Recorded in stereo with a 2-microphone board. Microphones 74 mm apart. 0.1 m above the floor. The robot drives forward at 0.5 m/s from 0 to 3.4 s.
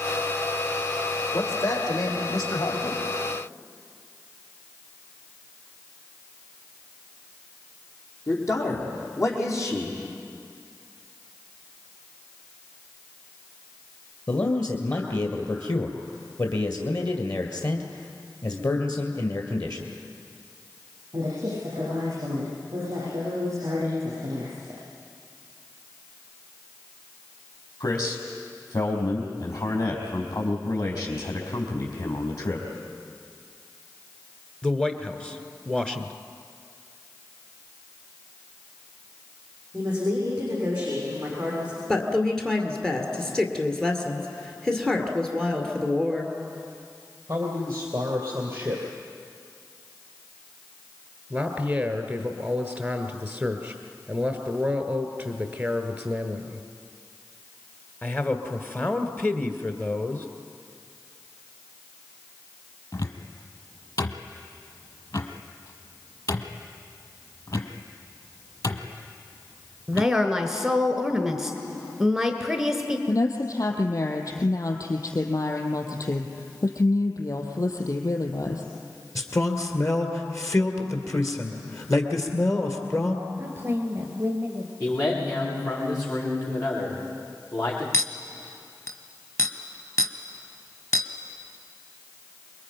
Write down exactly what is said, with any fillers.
What's that? demanded Mister Harper. Your daughter, what is she? The loans it might be able to procure would be as limited in their extent as burdensome in their condition. And the kiss of the wise woman was like the rose gardens of the master. Chris, Feldman, and Harnett from Public Relations had accompanied him on the trip. The White House, Washington. He must leave me to negotiate with my cardinals. But though he tried his best to stick to his lessons, his heart was wild for the war. Probably the spar of some ship. LaPierre gave up all his time to the search and left the Royal Oak to the care of its landlady. I have a profound pity for those They are my sole ornaments, my prettiest feet. No such happy marriage can now teach the admiring multitude what connubial felicity really was. A strong smell filled the prison, like the smell of brown. He led him from this room to another, like it.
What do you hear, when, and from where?
1.3 s a man speaking: 60° left (ahead or behind), 4.5 m; by 3.1 s 70° left (ahead or behind), 4.5 m
8.3 s a man speaking: 45° left (ahead or behind), 5 m
14.3 s a man speaking: 55° left (ahead or behind), 1.9 m
21.1 s a woman speaking: 65° right (ahead or behind), 10 m
27.8 s a man speaking: 70° left (ahead or behind), 4 m
34.6 s a man speaking: 15° left (ahead or behind), 1.1 m
39.7 s a woman speaking: 20° right (ahead or behind), 7 m
41.9 s a woman speaking: 10° left (ahead or behind), 2 m
47.3 s a man speaking: 35° right (ahead or behind), 2.5 m
51.3 s a man speaking: 15° right (ahead or behind), 1.3 m
58.0 s a man speaking: 30° left (ahead or behind), 1.5 m
62.9 s a cupboard door: 55° left (ahead or behind), 1.5 m
69.9 s a woman speaking: 5° right (ahead or behind), 1.4 m
73.1 s a woman speaking: 55° left (ahead or behind), 3 m
79.2 s a man speaking: 45° left (ahead or behind), 2.5 m
83.4 s a woman speaking: 30° right (ahead or behind), 2 m
84.8 s a man speaking: 45° left (ahead or behind), 9.5 m
87.9 s a clink: 40° left (ahead or behind), 1.3 m